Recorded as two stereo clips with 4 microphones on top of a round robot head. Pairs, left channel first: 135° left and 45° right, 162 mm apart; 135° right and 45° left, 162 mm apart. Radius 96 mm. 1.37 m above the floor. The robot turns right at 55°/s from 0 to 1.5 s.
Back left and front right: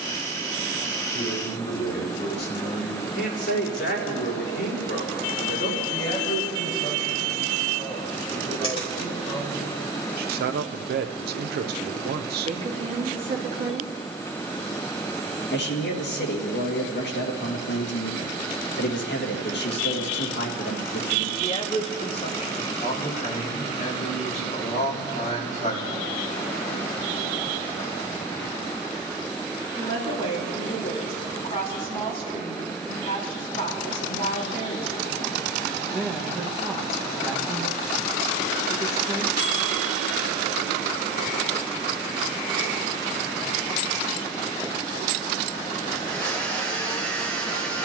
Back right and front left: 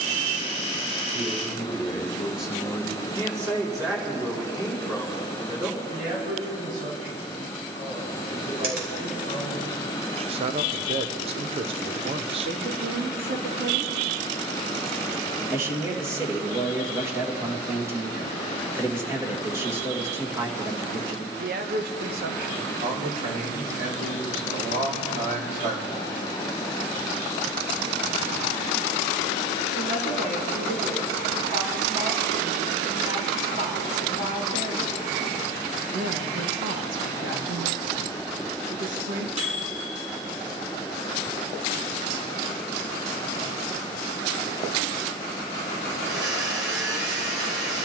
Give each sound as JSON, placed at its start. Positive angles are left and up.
{"t": 1.1, "sound": "a man speaking", "azimuth_deg": 110, "distance_m": 2.5}
{"t": 3.1, "sound": "a man speaking", "azimuth_deg": 115, "distance_m": 5.0}
{"t": 5.9, "sound": "a man speaking", "azimuth_deg": 65, "distance_m": 5.5}
{"t": 8.6, "sound": "a finger snap", "azimuth_deg": 75, "distance_m": 4.0}
{"t": 10.2, "sound": "a man speaking", "azimuth_deg": -15, "distance_m": 0.7}
{"t": 12.4, "sound": "a woman speaking", "azimuth_deg": 10, "distance_m": 3.0}
{"t": 15.5, "sound": "a man speaking", "azimuth_deg": 120, "distance_m": 1.7}
{"t": 21.4, "sound": "a man speaking", "azimuth_deg": 80, "distance_m": 1.0}
{"t": 22.8, "sound": "a man speaking", "azimuth_deg": 85, "distance_m": 3.0}
{"t": 29.8, "sound": "a woman speaking", "azimuth_deg": 80, "distance_m": 4.5}
{"t": 35.9, "sound": "a woman speaking", "azimuth_deg": 45, "distance_m": 1.6}
{"t": 39.4, "sound": "a microwave", "azimuth_deg": 100, "distance_m": 4.0}
{"t": 46.0, "sound": "a blender", "azimuth_deg": 55, "distance_m": 2.0}